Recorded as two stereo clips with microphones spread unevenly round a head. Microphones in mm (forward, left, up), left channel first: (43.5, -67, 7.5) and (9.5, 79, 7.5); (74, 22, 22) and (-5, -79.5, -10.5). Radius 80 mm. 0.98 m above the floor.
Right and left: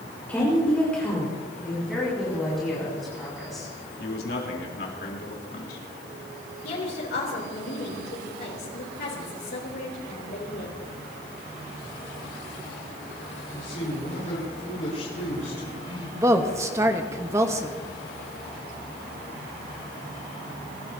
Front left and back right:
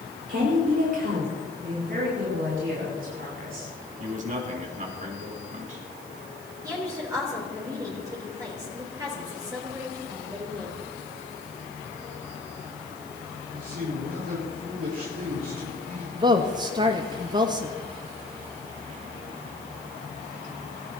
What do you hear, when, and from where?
0.3 s a woman speaking: 160° right, 5 m; by 1.4 s 165° right, 4.5 m
1.6 s a woman speaking: 165° right, 7.5 m
4.0 s a man speaking: 110° right, 3.5 m
6.6 s a woman speaking: 65° right, 3.5 m
13.5 s a man speaking: 130° right, 4.5 m
16.1 s a woman speaking: 175° left, 1.0 m